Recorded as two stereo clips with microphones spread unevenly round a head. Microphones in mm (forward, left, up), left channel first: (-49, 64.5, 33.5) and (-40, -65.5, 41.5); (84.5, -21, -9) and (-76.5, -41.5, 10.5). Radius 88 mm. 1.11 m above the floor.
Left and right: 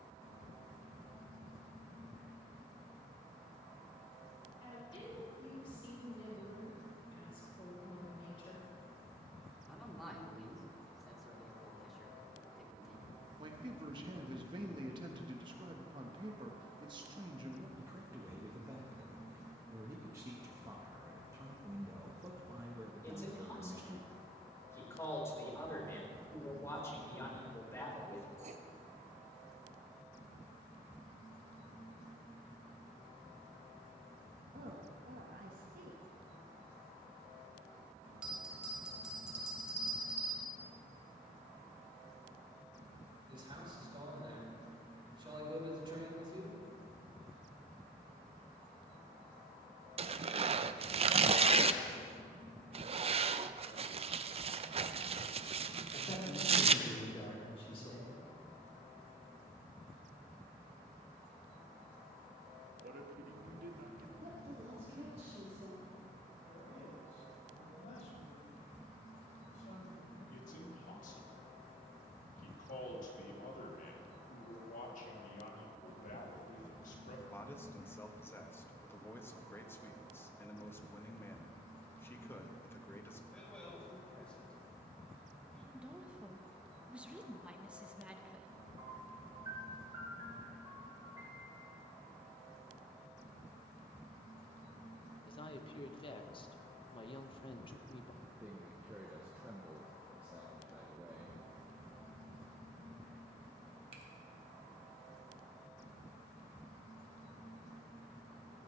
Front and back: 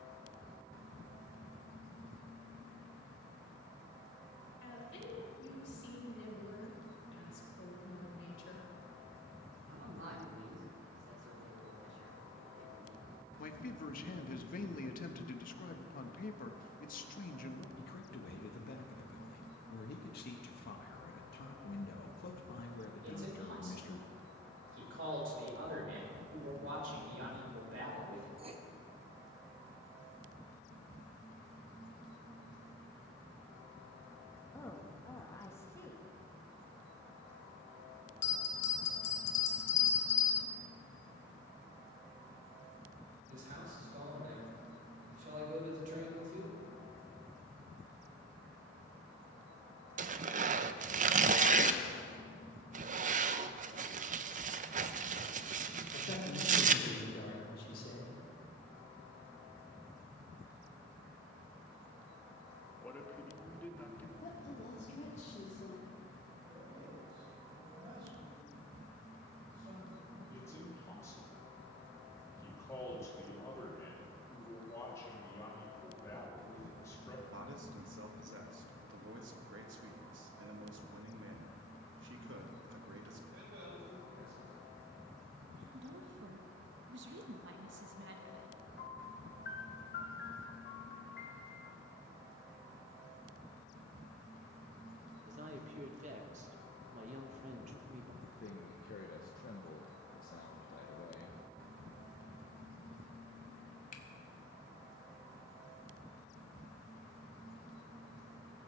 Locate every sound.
4.6 s a woman speaking: 35° left, 4 m
9.7 s a man speaking: 175° right, 3.5 m
13.4 s a man speaking: 25° right, 1.2 m
17.8 s a man speaking: 15° right, 1.1 m
23.0 s a man speaking: 165° left, 4.5 m
28.4 s writing: 115° right, 1.2 m
34.5 s a woman speaking: 65° right, 1.3 m
38.2 s a bell: straight ahead, 0.9 m
43.3 s a man speaking: 135° right, 5 m
50.0 s tearing paper: 130° right, 0.6 m
55.9 s a man speaking: 40° left, 3.5 m
62.8 s a man speaking: 70° right, 1.5 m
64.2 s a woman speaking: 35° right, 2 m
66.4 s a man speaking: 125° left, 6.5 m
70.3 s a man speaking: 80° left, 2.5 m
77.3 s a man speaking: 165° left, 1.7 m
83.3 s a man speaking: 175° left, 5.5 m
85.7 s a woman speaking: 165° right, 1.2 m
88.8 s a piano: 15° right, 3 m
95.3 s a woman speaking: 135° left, 1.4 m
98.2 s a man speaking: 5° right, 0.9 m
103.9 s a finger snap: 30° right, 1.5 m